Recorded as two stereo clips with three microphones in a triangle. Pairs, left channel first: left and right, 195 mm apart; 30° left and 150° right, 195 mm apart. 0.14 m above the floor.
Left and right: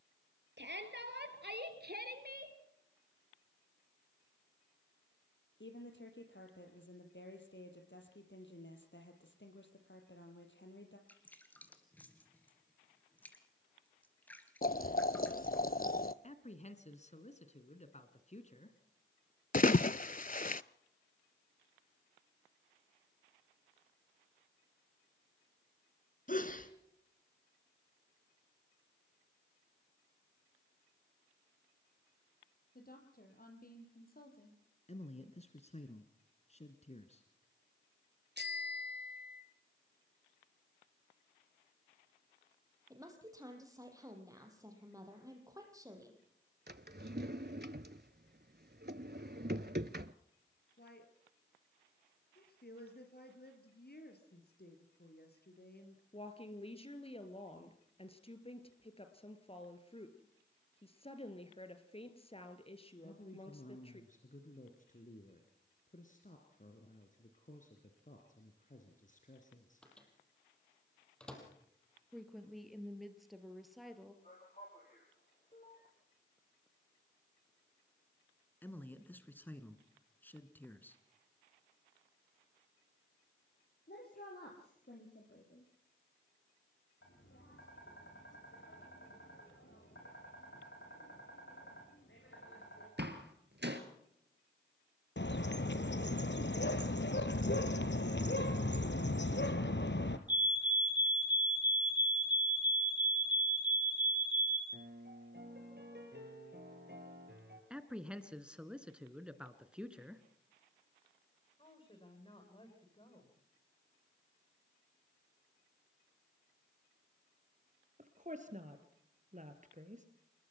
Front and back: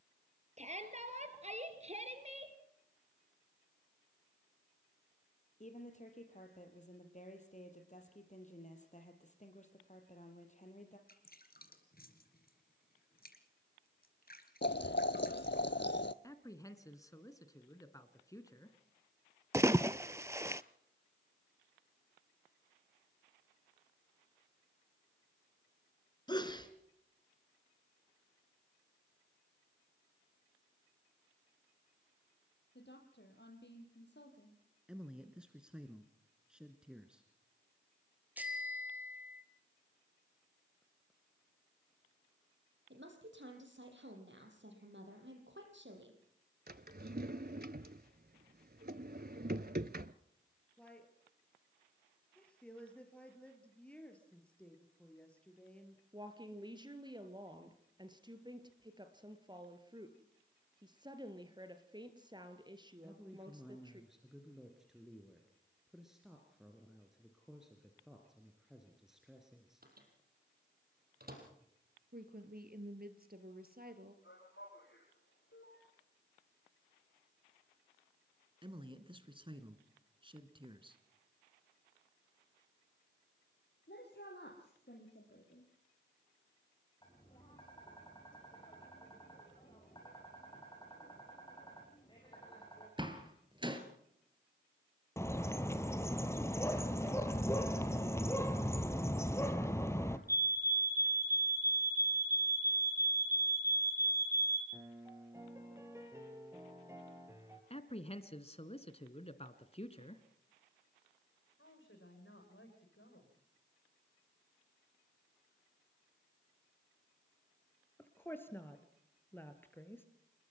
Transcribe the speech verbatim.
Ten dollars? Are you kidding me? Even the Turkey carpet was in the very stage of dusky dinginess that had distinguished the carpet on which Henry Dunn... Apprehensive solicitude about the future. The doctor, on being consulted. Emily, at this recital, shed tears. It must be time to sight home now, said her mother. I am quite chilly. Why, I feel as if I'd lived years since day before yesterday, and... Walking leisurely along, and stooping to pick up some fallen fruit, he suddenly heard a faint sound issue up amongst the trees. A good ledge to leeward, put a stop for a while to the course of her thoughts on the present distresses. Frequently in the midst of a recital, Emily, at this recital, shed tears. Let us draw lots, Gwenny said bravely. Apprehensive solicitude about the future. How should I not like to go? Of course not, laughed Grace.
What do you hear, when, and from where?
0.6 s a shout: 100° right, 3.5 m; by 2.6 s 105° right, 2.5 m
5.6 s a woman speaking: 80° left, 4 m
11.1 s dripping: 10° left, 2.5 m
14.6 s boiling: 50° left, 0.7 m
16.2 s a man speaking: 90° left, 1.8 m
19.5 s a splash: 135° left, 0.5 m
26.3 s a sneeze: 85° left, 2 m
32.8 s a woman speaking: 50° left, 4.5 m
34.9 s a man speaking: 125° left, 1.4 m
38.4 s a bicycle bell: 70° right, 2.5 m
42.9 s a woman speaking: 165° right, 5 m
46.7 s a drawer: 115° right, 0.7 m
50.8 s a woman speaking: 115° left, 3.5 m
56.1 s a woman speaking: 145° left, 2.5 m
63.0 s a woman speaking: 125° left, 2.5 m
69.8 s a microwave: 175° left, 5 m
72.1 s a woman speaking: straight behind, 2.5 m
74.2 s a man speaking: 40° left, 8 m
78.6 s a man speaking: 165° left, 1.9 m
83.9 s a woman speaking: 55° left, 4.5 m
87.0 s tapping: 95° left, 6.5 m
93.0 s a door slam: 85° right, 2.5 m
95.2 s a bird: 105° left, 1.5 m
100.3 s a fire alarm: 105° left, 4.5 m
104.7 s a piano: 75° right, 3.5 m
107.7 s a man speaking: 10° right, 1.5 m
111.6 s a woman speaking: 30° left, 9 m
118.0 s a woman speaking: 45° right, 2.5 m